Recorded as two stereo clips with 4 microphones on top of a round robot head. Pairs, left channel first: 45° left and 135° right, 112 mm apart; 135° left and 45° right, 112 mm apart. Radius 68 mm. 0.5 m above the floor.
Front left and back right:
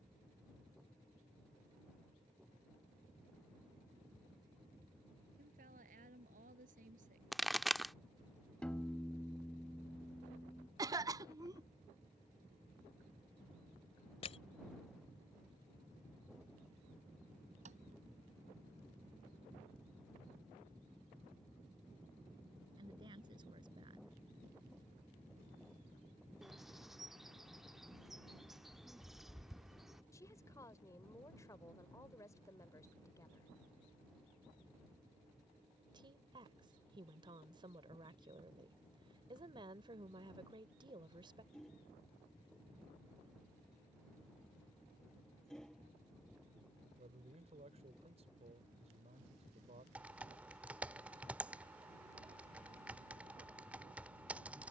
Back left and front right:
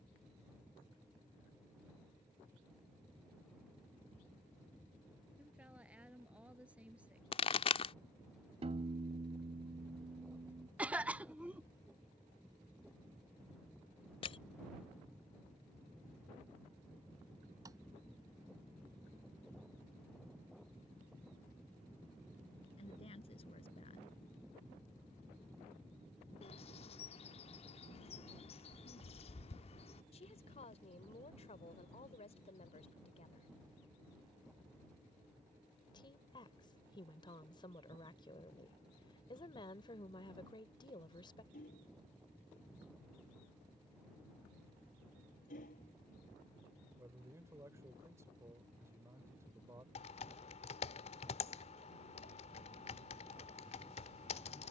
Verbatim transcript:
Fella, Adam, all the same section. And the dances were as bad. She has caused me more trouble than all the rest of the members put together. T X, he went on somewhat oracularly, is a man for whom I have a great deal of respect. Whether the intellectual principle is mounted to the bottom.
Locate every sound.
5.4 s a woman speaking: 125° right
7.3 s a pop: 135° left
8.6 s a piano: 30° right
10.8 s a cough: 115° right
14.2 s crushing: 90° left
17.6 s tapping: 110° right
22.8 s a woman speaking: 175° left
26.4 s a bird: 140° left
30.1 s a woman speaking: 110° left
35.9 s a woman speaking: straight behind
41.5 s hammering: 135° left
47.0 s a man speaking: 110° right
50.0 s typing on a keyboard: 150° left